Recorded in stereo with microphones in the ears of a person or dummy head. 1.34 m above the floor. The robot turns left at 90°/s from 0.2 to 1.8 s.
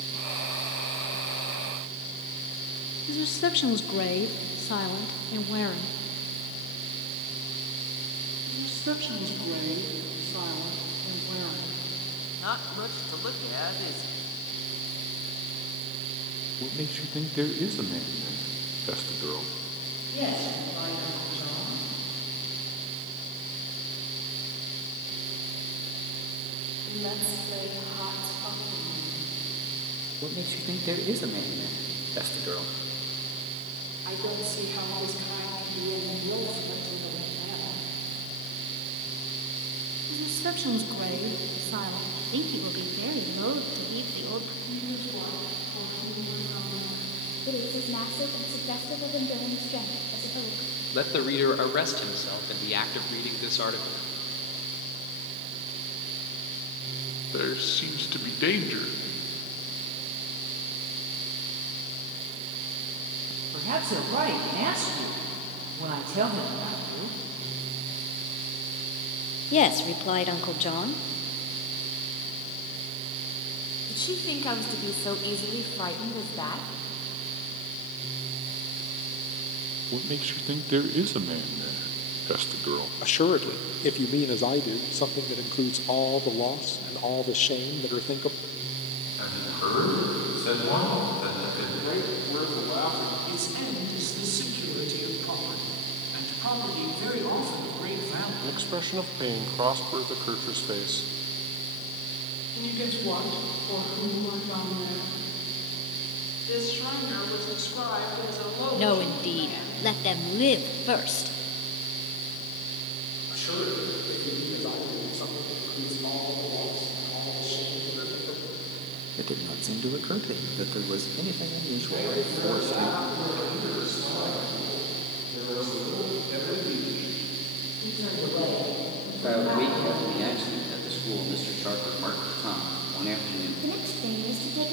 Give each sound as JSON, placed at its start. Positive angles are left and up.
{"t": 3.1, "sound": "a woman speaking", "side_deg": 50, "distance_m": 0.7}
{"t": 8.5, "sound": "a woman speaking", "side_deg": -60, "distance_m": 3.0}
{"t": 12.4, "sound": "a woman speaking", "side_deg": 85, "distance_m": 1.5}
{"t": 16.6, "sound": "a man speaking", "side_deg": -5, "distance_m": 0.6}
{"t": 20.1, "sound": "a woman speaking", "side_deg": 40, "distance_m": 6.0}
{"t": 26.9, "sound": "a woman speaking", "side_deg": -25, "distance_m": 4.5}
{"t": 30.2, "sound": "a man speaking", "side_deg": -20, "distance_m": 1.7}
{"t": 34.0, "sound": "a woman speaking", "side_deg": -45, "distance_m": 4.0}
{"t": 40.1, "sound": "a woman speaking", "side_deg": -50, "distance_m": 1.5}
{"t": 42.1, "sound": "a woman speaking", "side_deg": -70, "distance_m": 1.6}
{"t": 44.6, "sound": "a woman speaking", "side_deg": 55, "distance_m": 7.0}
{"t": 47.5, "sound": "a woman speaking", "side_deg": 40, "distance_m": 1.1}
{"t": 50.9, "sound": "a man speaking", "side_deg": 55, "distance_m": 1.3}
{"t": 57.3, "sound": "a man speaking", "side_deg": 55, "distance_m": 1.4}
{"t": 63.5, "sound": "a woman speaking", "side_deg": -40, "distance_m": 1.7}
{"t": 69.5, "sound": "a woman speaking", "side_deg": 35, "distance_m": 0.9}
{"t": 73.9, "sound": "a woman speaking", "side_deg": 25, "distance_m": 1.3}
{"t": 79.9, "sound": "a man speaking", "side_deg": -40, "distance_m": 0.6}
{"t": 83.0, "sound": "a man speaking", "side_deg": 35, "distance_m": 0.6}
{"t": 89.2, "sound": "a man speaking", "side_deg": 55, "distance_m": 7.0}
{"t": 91.8, "sound": "a man speaking", "side_deg": 50, "distance_m": 4.0}
{"t": 93.3, "sound": "a man speaking", "side_deg": -85, "distance_m": 3.0}
{"t": 98.4, "sound": "a man speaking", "side_deg": -20, "distance_m": 0.9}
{"t": 102.5, "sound": "a woman speaking", "side_deg": 40, "distance_m": 5.0}
{"t": 106.5, "sound": "a woman speaking", "side_deg": 80, "distance_m": 3.5}
{"t": 108.7, "sound": "a woman speaking", "side_deg": 35, "distance_m": 0.7}
{"t": 113.3, "sound": "a man speaking", "side_deg": 75, "distance_m": 7.0}
{"t": 119.2, "sound": "a man speaking", "side_deg": -30, "distance_m": 1.2}
{"t": 121.9, "sound": "a man speaking", "side_deg": -50, "distance_m": 4.0}
{"t": 127.8, "sound": "a woman speaking", "side_deg": 70, "distance_m": 6.5}
{"t": 129.2, "sound": "a man speaking", "side_deg": -5, "distance_m": 2.5}
{"t": 133.6, "sound": "a woman speaking", "side_deg": -55, "distance_m": 1.9}